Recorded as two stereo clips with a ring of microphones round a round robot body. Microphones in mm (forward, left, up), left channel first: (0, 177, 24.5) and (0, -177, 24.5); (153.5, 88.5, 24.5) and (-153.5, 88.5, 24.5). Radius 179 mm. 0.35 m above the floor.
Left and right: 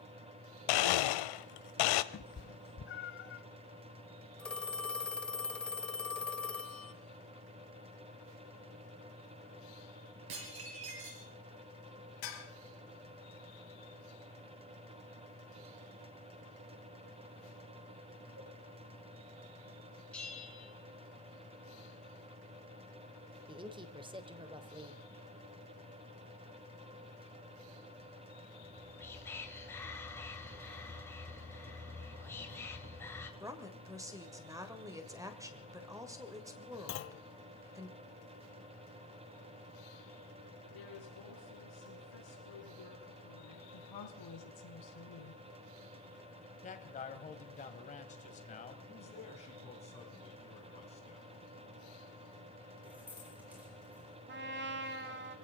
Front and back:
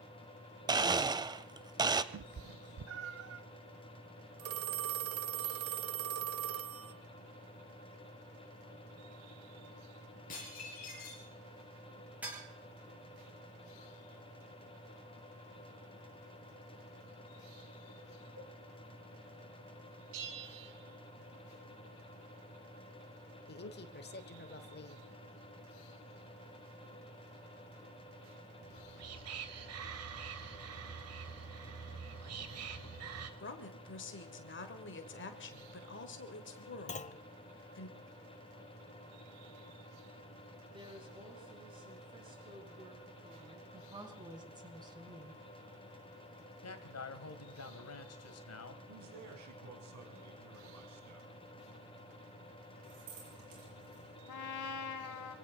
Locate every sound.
0.7 s a blender: 105° left, 0.8 m
2.1 s a cat meowing: 145° left, 0.8 m
4.4 s a phone ringing: 175° left, 1.2 m
10.3 s dishes clattering: 70° right, 5.5 m
12.2 s dishes clattering: 95° left, 6 m
18.4 s a cowbell: 35° right, 3 m
20.1 s a bell: 175° left, 2.5 m
23.5 s a woman speaking: 25° right, 1.1 m
28.6 s whispering: 170° left, 1.9 m
33.4 s a woman speaking: 15° right, 1.6 m
36.9 s a clunk: 55° left, 0.5 m
40.7 s a woman speaking: 105° left, 5.5 m
43.7 s a woman speaking: 105° left, 4 m
46.6 s a man speaking: 25° left, 1.8 m
48.9 s a man speaking: 160° left, 3.5 m
52.8 s keys jangling: 175° right, 6.5 m
54.3 s a trumpet: 30° right, 1.1 m